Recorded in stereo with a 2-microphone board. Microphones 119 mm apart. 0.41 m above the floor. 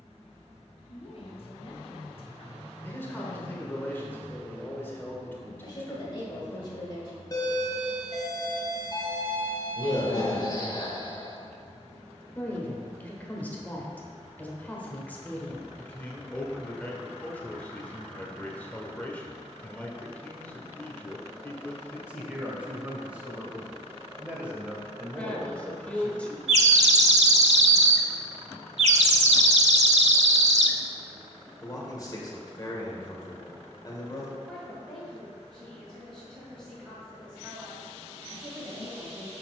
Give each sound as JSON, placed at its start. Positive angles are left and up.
{"t": 0.9, "sound": "a woman speaking", "side_deg": 55, "distance_m": 1.9}
{"t": 2.8, "sound": "a man speaking", "side_deg": 20, "distance_m": 1.3}
{"t": 5.6, "sound": "a woman speaking", "side_deg": 40, "distance_m": 1.4}
{"t": 7.3, "sound": "a doorbell", "side_deg": 35, "distance_m": 1.7}
{"t": 12.3, "sound": "a woman speaking", "side_deg": 15, "distance_m": 1.3}
{"t": 15.8, "sound": "a man speaking", "side_deg": 15, "distance_m": 1.2}
{"t": 22.1, "sound": "a man speaking", "side_deg": -10, "distance_m": 1.7}
{"t": 25.2, "sound": "a woman speaking", "side_deg": 10, "distance_m": 1.2}
{"t": 26.5, "sound": "a bird", "side_deg": -65, "distance_m": 0.5}
{"t": 31.6, "sound": "a man speaking", "side_deg": 30, "distance_m": 1.6}
{"t": 34.4, "sound": "a woman speaking", "side_deg": -5, "distance_m": 2.5}
{"t": 38.3, "sound": "a woman speaking", "side_deg": -25, "distance_m": 3.0}